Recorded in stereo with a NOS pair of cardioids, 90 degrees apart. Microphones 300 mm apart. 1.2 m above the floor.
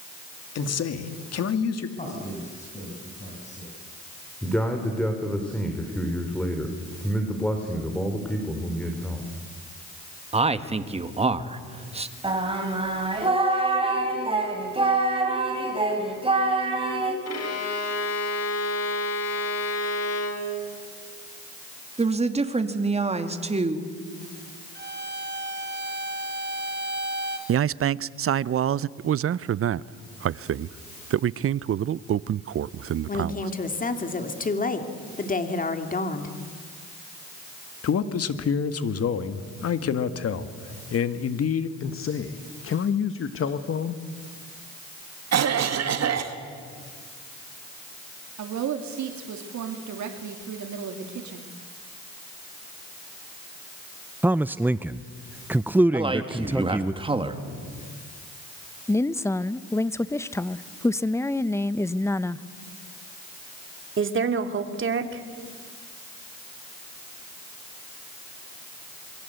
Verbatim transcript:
and say, can I use your coffee? He died the death of a saint a few years later, amid the blessings of all the people whom he had known. I think you are. There was a difference in the eyes, too. The ice banks, side walls. It was after that, I think, that we came to a little open court within the when palace. When he came to his senses, it was too late. The day had already dawned. To what this appearance was owing, I cannot tell. And indeed, and say, can I use your telephone? A row of seats was formed directly through the middle of the kitchen. Thomas Lincoln, concluding like that Kentucky with color. Ninsun links with Ishtar, whose Sumerian name is Nana. Is there no hope, Derek?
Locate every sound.
0.6 s a man speaking: 55° left, 2.5 m
2.0 s a man speaking: 25° left, 7.5 m
4.4 s a man speaking: 5° left, 4 m
10.3 s a man speaking: 20° right, 1.8 m
12.2 s singing: 20° right, 6 m
17.2 s a violin: 55° left, 4.5 m
22.0 s a woman speaking: 20° right, 3 m
24.8 s a violin: 35° right, 3 m
27.5 s a man speaking: 45° right, 0.7 m
29.0 s a man speaking: 50° right, 0.7 m
33.1 s a woman speaking: 25° left, 3 m
37.8 s a man speaking: 50° left, 1.8 m
41.8 s a man speaking: 45° left, 1.5 m
45.3 s a cough: 60° right, 2.5 m
48.4 s a woman speaking: 70° right, 3 m
54.2 s a man speaking: 5° right, 0.5 m
55.9 s a man speaking: 15° right, 2.5 m
58.9 s a woman speaking: 10° left, 0.9 m
64.0 s a woman speaking: 40° right, 2.5 m